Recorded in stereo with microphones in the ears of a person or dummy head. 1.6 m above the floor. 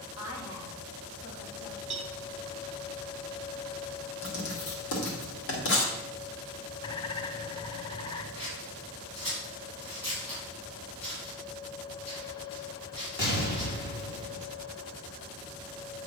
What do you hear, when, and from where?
0.2 s a woman speaking: 65° left (ahead or behind), 1.7 m
1.9 s a cowbell: 5° right (ahead or behind), 0.8 m
4.2 s writing: 70° left (ahead or behind), 2.5 m
6.8 s a bird: 25° left (ahead or behind), 0.5 m
8.3 s scissors: 30° left (ahead or behind), 3.5 m
13.2 s an explosion: 50° left (ahead or behind), 2.5 m